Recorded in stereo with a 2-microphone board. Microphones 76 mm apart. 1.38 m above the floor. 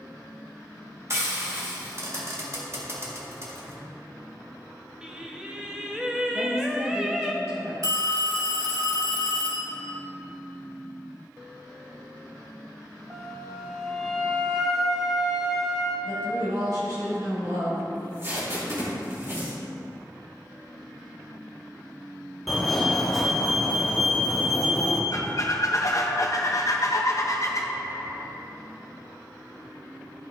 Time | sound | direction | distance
1.1 | frying | 40° right (ahead or behind) | 1.9 m
5.0 | singing | 10° right (ahead or behind) | 0.7 m
6.3 | a woman speaking | 40° right (ahead or behind) | 1.7 m
7.8 | a phone ringing | 50° right (ahead or behind) | 1.8 m
13.1 | a flute | 5° right (ahead or behind) | 1.0 m
16.0 | a woman speaking | 55° right (ahead or behind) | 2.5 m
17.9 | tape being pulled | 35° right (ahead or behind) | 3 m
22.5 | a fire alarm | centre (ahead or behind) | 1.1 m
25.1 | a squeak | 45° left (ahead or behind) | 0.7 m